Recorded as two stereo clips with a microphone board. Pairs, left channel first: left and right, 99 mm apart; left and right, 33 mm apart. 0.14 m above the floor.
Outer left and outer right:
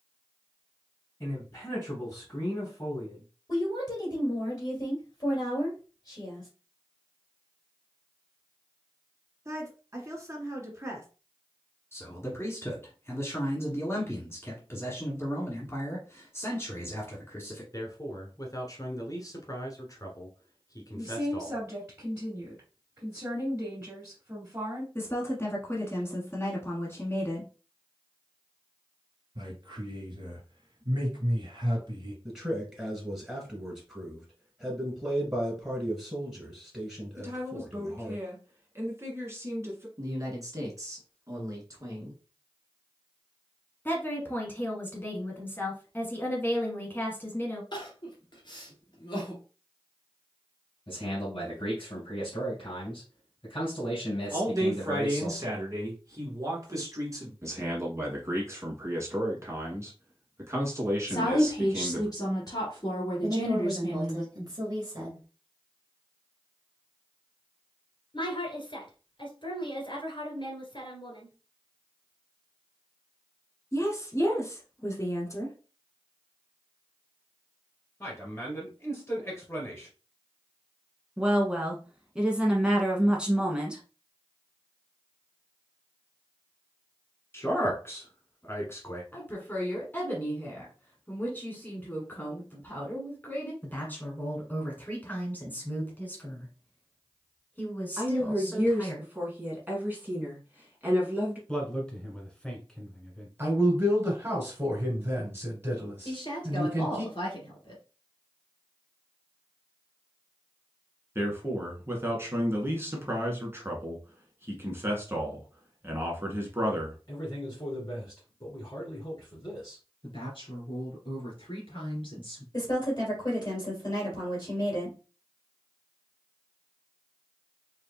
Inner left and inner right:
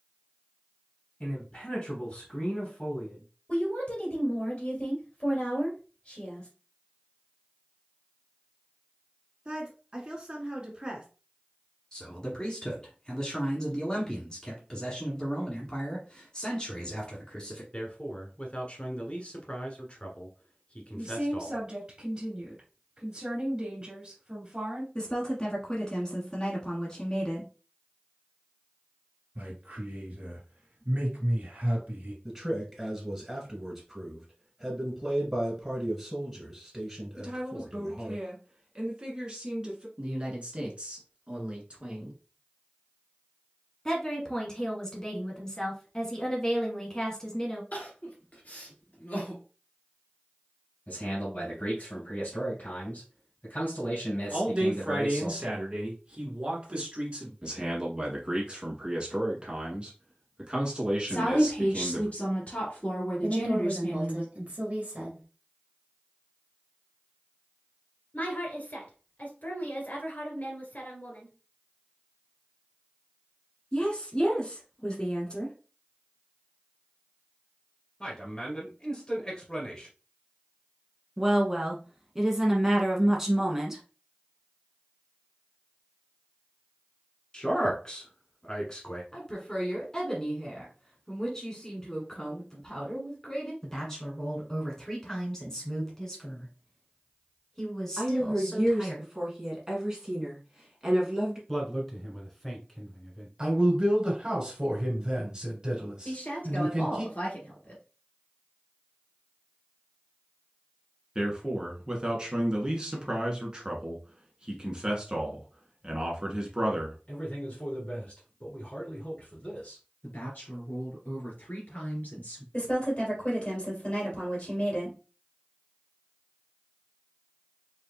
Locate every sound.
1.2 s a man speaking: 40° left (ahead or behind), 3 m
3.5 s a woman speaking: 40° left (ahead or behind), 3 m
9.4 s a woman speaking: 30° right (ahead or behind), 1.6 m
11.9 s a man speaking: 20° left (ahead or behind), 1.4 m
17.7 s a man speaking: 35° left (ahead or behind), 1.3 m
20.9 s a woman speaking: 25° right (ahead or behind), 1.9 m
24.9 s a woman speaking: 25° left (ahead or behind), 1.1 m
29.4 s a man speaking: 50° right (ahead or behind), 2 m
32.2 s a man speaking: 10° right (ahead or behind), 1.5 m
37.2 s a woman speaking: 25° right (ahead or behind), 1.6 m
40.0 s a man speaking: 35° right (ahead or behind), 1.6 m
43.9 s a woman speaking: 20° left (ahead or behind), 1.2 m
47.7 s crying: 50° left (ahead or behind), 1.5 m
50.9 s a man speaking: 55° left (ahead or behind), 2.5 m
54.3 s a man speaking: 35° right (ahead or behind), 2.0 m
57.4 s a man speaking: 30° right (ahead or behind), 1.6 m
61.1 s a woman speaking: 40° left (ahead or behind), 1.8 m
63.2 s a woman speaking: 40° right (ahead or behind), 2.0 m
68.1 s a woman speaking: 55° left (ahead or behind), 1.7 m
73.7 s a woman speaking: 30° left (ahead or behind), 1.2 m
78.0 s a man speaking: 25° left (ahead or behind), 2 m
81.2 s a woman speaking: 10° right (ahead or behind), 1.0 m
87.3 s a man speaking: 25° left (ahead or behind), 1.2 m
89.1 s a woman speaking: 15° left (ahead or behind), 1.6 m
93.6 s a woman speaking: 15° left (ahead or behind), 1.7 m
98.0 s a woman speaking: 20° right (ahead or behind), 1.7 m
101.5 s a man speaking: 10° left (ahead or behind), 1.4 m
103.4 s a man speaking: 25° right (ahead or behind), 2 m
106.0 s a woman speaking: 55° left (ahead or behind), 2.5 m
111.2 s a man speaking: 25° right (ahead or behind), 1.4 m
117.1 s a man speaking: 40° left (ahead or behind), 2 m
120.0 s a woman speaking: 55° left (ahead or behind), 3 m
122.5 s a woman speaking: 40° left (ahead or behind), 3 m